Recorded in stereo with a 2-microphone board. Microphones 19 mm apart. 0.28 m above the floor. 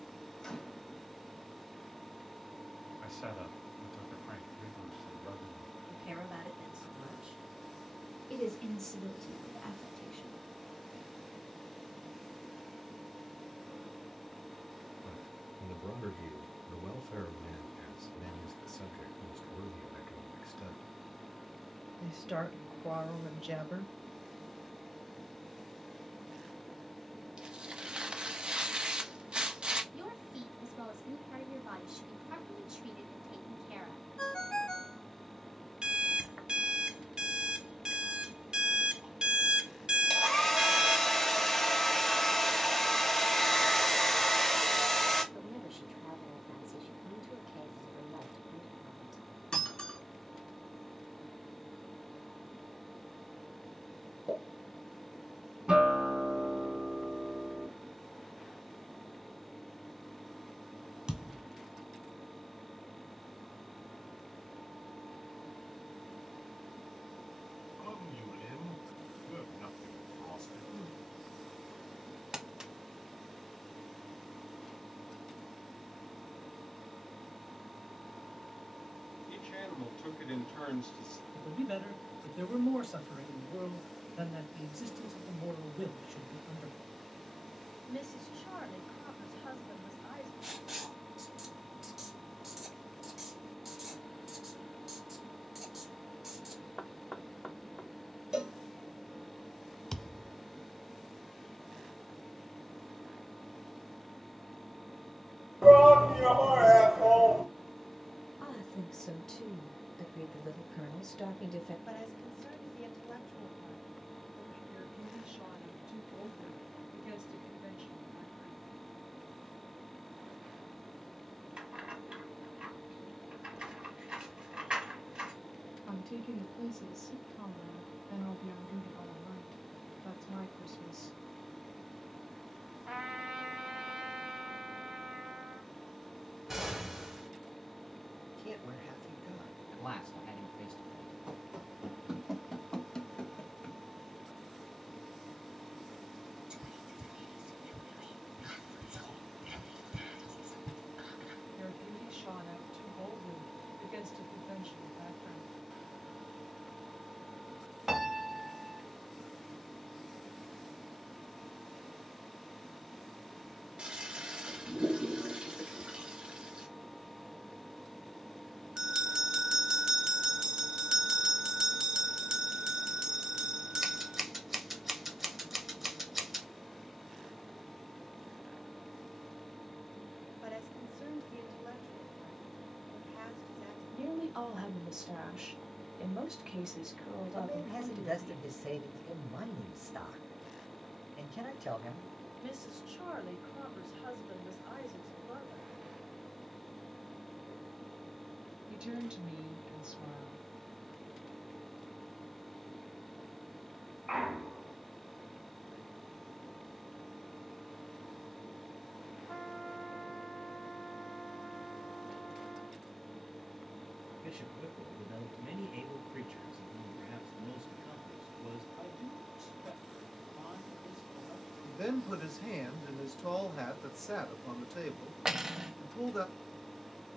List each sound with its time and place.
0.4 s a microwave: 35° left (ahead or behind), 1.2 m
3.0 s a man speaking: 10° left (ahead or behind), 1.2 m
5.9 s a woman speaking: 60° right (ahead or behind), 2.5 m
8.3 s a woman speaking: 20° left (ahead or behind), 1.4 m
15.0 s a man speaking: 20° left (ahead or behind), 1.4 m
22.0 s a woman speaking: 15° right (ahead or behind), 0.9 m
27.4 s tearing paper: 60° right (ahead or behind), 0.8 m
29.9 s a woman speaking: 45° right (ahead or behind), 1.3 m
34.2 s a ringtone: 50° left (ahead or behind), 0.8 m
35.8 s an alarm clock: 50° right (ahead or behind), 0.6 m
40.1 s a hair dryer: 15° left (ahead or behind), 1.1 m
45.3 s a woman speaking: 15° right (ahead or behind), 1.1 m
49.5 s breaking glass: 45° left (ahead or behind), 2.5 m
54.3 s a pop: 30° right (ahead or behind), 1.5 m
55.7 s a guitar: 65° right (ahead or behind), 2 m
61.1 s a thud: 45° right (ahead or behind), 1.1 m
67.8 s a man speaking: 40° left (ahead or behind), 2.5 m
72.3 s crumpling: 30° right (ahead or behind), 0.9 m
79.3 s a man speaking: 55° left (ahead or behind), 2 m
81.3 s a man speaking: 20° right (ahead or behind), 1.2 m
87.8 s a woman speaking: 10° left (ahead or behind), 1.7 m
90.4 s writing: 15° right (ahead or behind), 1.5 m
96.8 s knocking: 20° left (ahead or behind), 0.7 m
98.3 s a cowbell: 35° right (ahead or behind), 0.8 m
99.9 s a thud: 20° left (ahead or behind), 0.6 m
105.6 s a shout: 25° right (ahead or behind), 1.0 m
108.4 s a woman speaking: 25° left (ahead or behind), 1.2 m
111.9 s a woman speaking: 20° left (ahead or behind), 1.4 m
114.7 s a woman speaking: 55° right (ahead or behind), 2.5 m
121.6 s keys jangling: 65° right (ahead or behind), 2.5 m
125.9 s a woman speaking: 15° left (ahead or behind), 1.4 m
132.9 s a trumpet: 55° right (ahead or behind), 2.5 m
136.5 s an explosion: 25° right (ahead or behind), 1.4 m
138.3 s a man speaking: centre (ahead or behind), 1.0 m
139.7 s a man speaking: 45° left (ahead or behind), 2.5 m
141.3 s running footsteps: 60° right (ahead or behind), 1.5 m; by 143.8 s 70° left (ahead or behind), 1.5 m
146.5 s whispering: 55° right (ahead or behind), 2 m
151.6 s a woman speaking: 55° right (ahead or behind), 2 m
157.9 s a piano: 20° right (ahead or behind), 0.9 m
163.8 s a toilet flushing: 70° right (ahead or behind), 1.7 m
168.8 s a bell: 45° right (ahead or behind), 0.8 m
173.8 s scissors: 15° right (ahead or behind), 1.1 m
180.4 s a woman speaking: 25° right (ahead or behind), 1.6 m
183.9 s a woman speaking: 30° right (ahead or behind), 1.4 m
187.3 s a man speaking: 15° right (ahead or behind), 1.1 m
192.3 s a woman speaking: 20° right (ahead or behind), 1.3 m
198.7 s a woman speaking: 60° right (ahead or behind), 2.5 m
204.1 s a clunk: 20° right (ahead or behind), 1.6 m
209.3 s a trumpet: 90° left, 1.7 m
214.2 s a man speaking: 45° right (ahead or behind), 2 m
218.7 s a man speaking: 30° right (ahead or behind), 1.6 m
221.6 s a man speaking: 5° left (ahead or behind), 1.1 m
225.2 s cutlery clinking: 30° right (ahead or behind), 0.6 m